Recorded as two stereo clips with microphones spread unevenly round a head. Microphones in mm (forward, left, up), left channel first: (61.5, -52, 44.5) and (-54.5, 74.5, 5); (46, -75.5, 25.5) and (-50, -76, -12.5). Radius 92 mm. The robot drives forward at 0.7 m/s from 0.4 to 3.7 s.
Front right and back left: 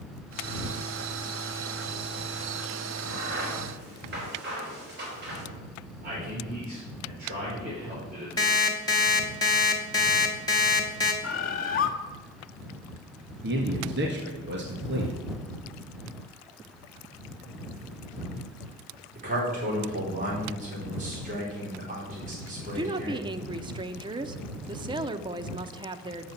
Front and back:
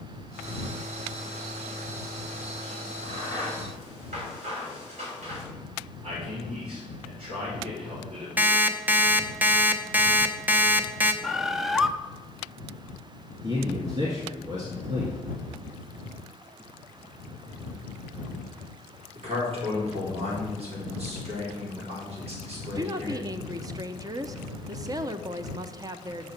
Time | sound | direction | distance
3.0 | a crack | 165° left | 4.5 m
6.0 | a man speaking | straight behind | 5 m
8.4 | an alarm clock | 90° right | 0.8 m
11.2 | a bird | 85° right | 0.7 m
13.4 | a man speaking | 125° left | 1.6 m
19.1 | a man speaking | straight behind | 4 m
22.8 | a woman speaking | straight behind | 0.5 m